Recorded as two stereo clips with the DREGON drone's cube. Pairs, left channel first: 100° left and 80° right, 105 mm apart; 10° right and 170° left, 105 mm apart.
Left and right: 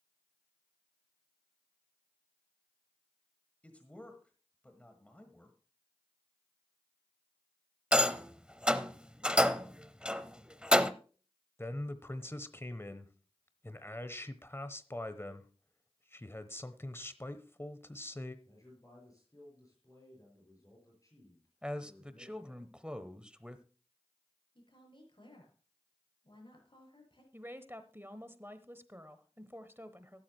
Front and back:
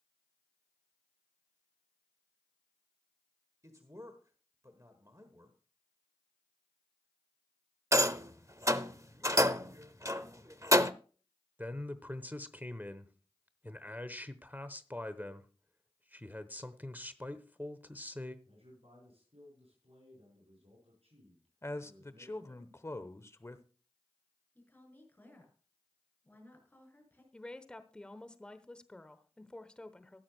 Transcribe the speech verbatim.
It's work, but not my work. Then the princess came in, and as she passed by them, she had something spiteful to say. Measured by the skill displayed and the result achieved. As the children closed with, "You call me Clara. Why not call her Peggy?" He raised up the almost lifeless girl and forced open her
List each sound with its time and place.
3.6 s a man speaking: 165° left, 1.4 m
7.9 s a rattle: 155° right, 0.6 m
11.6 s a man speaking: 120° left, 0.9 m
18.4 s a man speaking: 155° left, 5.5 m
21.6 s a man speaking: 10° right, 0.9 m
24.6 s a woman speaking: 65° left, 6.5 m
27.3 s a woman speaking: 75° right, 0.9 m